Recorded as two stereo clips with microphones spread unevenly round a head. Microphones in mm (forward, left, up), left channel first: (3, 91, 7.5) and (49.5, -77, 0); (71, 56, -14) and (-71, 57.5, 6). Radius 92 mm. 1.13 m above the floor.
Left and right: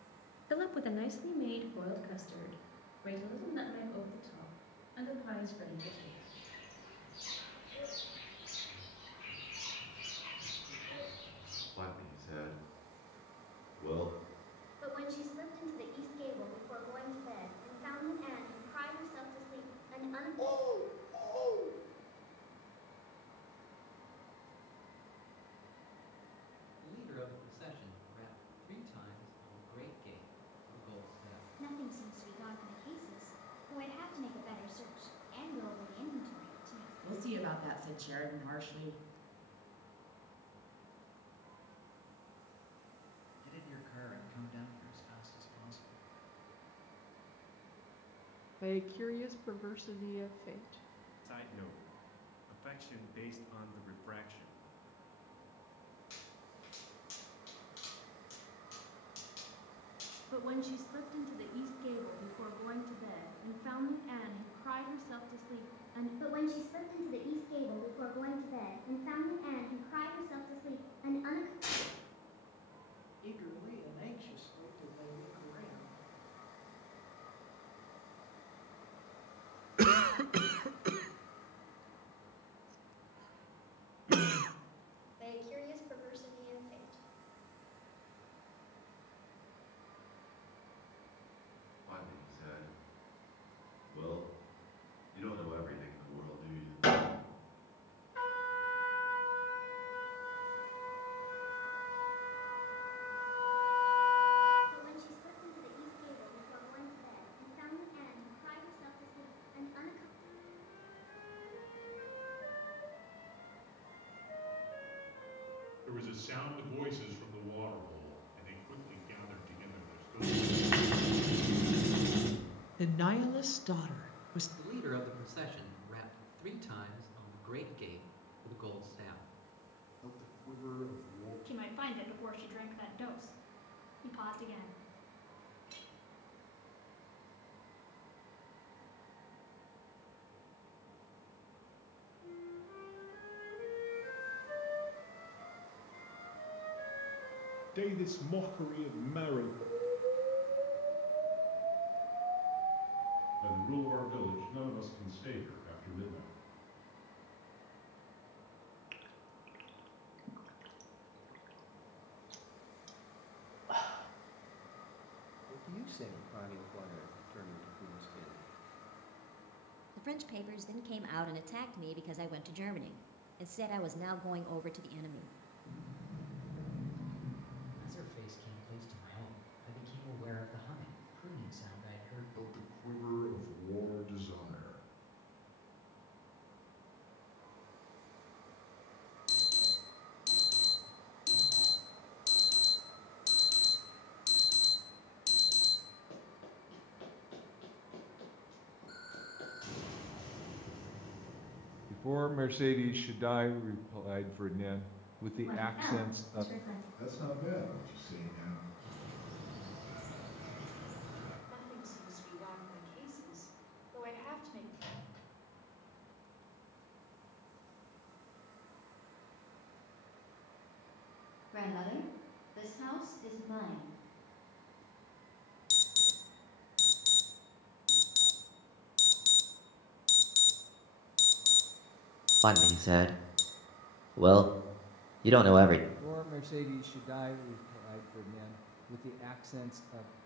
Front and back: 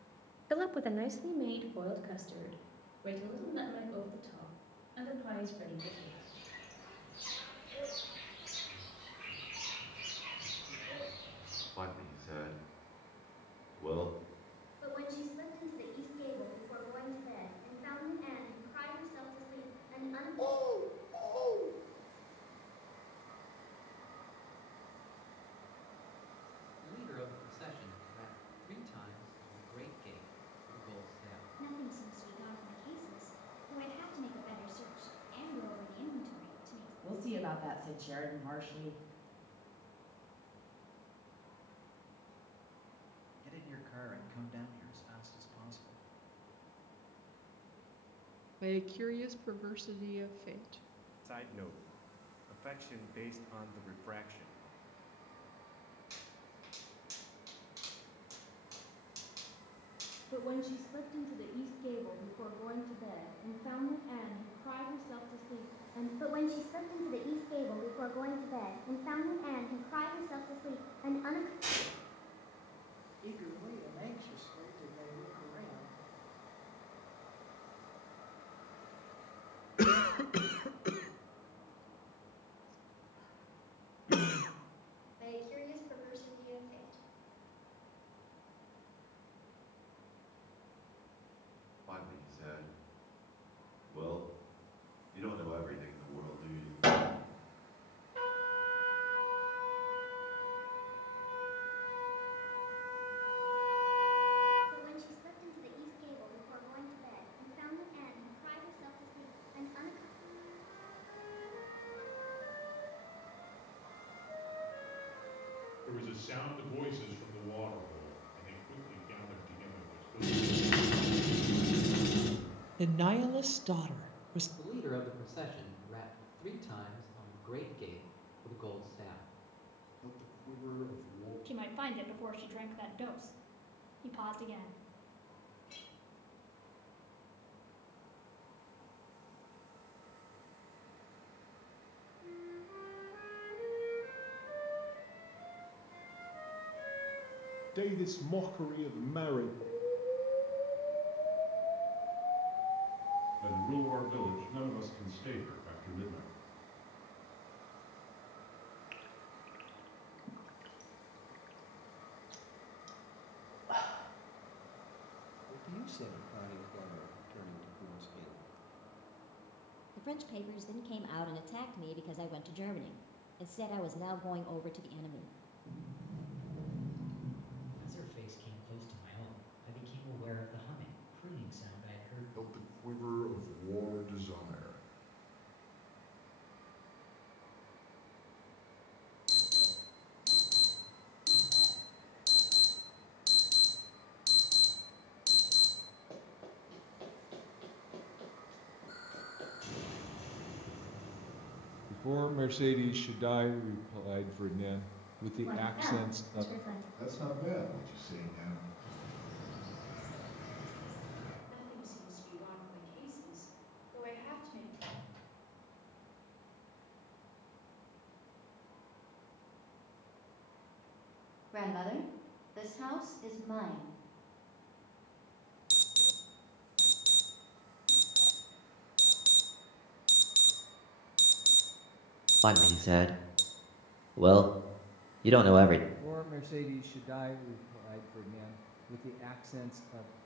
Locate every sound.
0.5 s a woman speaking: 85° left, 0.8 m; by 6.2 s 135° left, 8 m
5.8 s footsteps: 60° left, 4 m; by 11.7 s 110° left, 8.5 m
11.8 s a man speaking: 80° left, 3 m
14.8 s a woman speaking: 15° left, 5 m
20.4 s a bird: 55° left, 2.5 m
26.8 s a man speaking: 90° left, 3.5 m
31.6 s a woman speaking: 20° left, 1.7 m
37.0 s a woman speaking: 100° right, 1.9 m
43.4 s a man speaking: 105° left, 2.5 m
48.6 s a woman speaking: 175° right, 0.6 m
51.2 s a man speaking: 105° left, 1.5 m
56.1 s a pop: 115° left, 7.5 m
60.3 s a woman speaking: 70° right, 1.8 m
66.2 s a woman speaking: 75° left, 1.5 m
71.6 s tearing paper: 150° left, 4 m
73.2 s a man speaking: 115° left, 2.5 m
79.8 s a cough: 40° right, 0.5 m
85.2 s a woman speaking: 15° left, 5 m
91.9 s a man speaking: 115° left, 6.5 m
96.8 s hammering: 120° left, 7 m
98.2 s a trumpet: 135° left, 3.5 m
104.7 s a woman speaking: 150° left, 3 m
110.2 s a flute: 65° left, 3.5 m
115.9 s a man speaking: 45° right, 3.5 m
120.2 s writing: straight ahead, 2.5 m
122.8 s a woman speaking: 130° left, 0.8 m
124.6 s a man speaking: 70° right, 2 m
130.0 s a man speaking: 35° left, 2.5 m
131.4 s a woman speaking: 130° left, 2 m
135.7 s a clink: 55° right, 2.5 m
142.2 s a flute: 105° left, 6.5 m
147.8 s a man speaking: 60° left, 0.9 m
149.6 s an explosion: 55° right, 1.9 m
153.4 s a man speaking: 140° left, 6.5 m
158.9 s a gasp: 130° right, 0.9 m
165.5 s a man speaking: 25° left, 1.7 m
170.0 s a woman speaking: 50° right, 0.8 m
175.7 s a sliding door: 140° left, 3 m
177.8 s a man speaking: 40° left, 4.5 m
182.3 s a man speaking: 105° left, 3.5 m
189.3 s an alarm: 160° left, 2 m
196.1 s running footsteps: 115° left, 5.5 m; by 199.9 s 145° left, 5.5 m
198.9 s an explosion: 40° left, 4 m
201.9 s a man speaking: 145° right, 0.7 m
205.4 s a woman speaking: 125° left, 4.5 m
207.0 s a man speaking: 125° left, 5.5 m
208.8 s a bird: 20° right, 2.5 m
211.5 s a woman speaking: 15° left, 5 m
214.7 s a microwave: 130° left, 5.5 m
221.5 s a woman speaking: 95° left, 2.5 m
225.7 s an alarm: 100° left, 0.8 m
232.4 s a man speaking: 125° right, 0.6 m
235.9 s a man speaking: 110° right, 0.6 m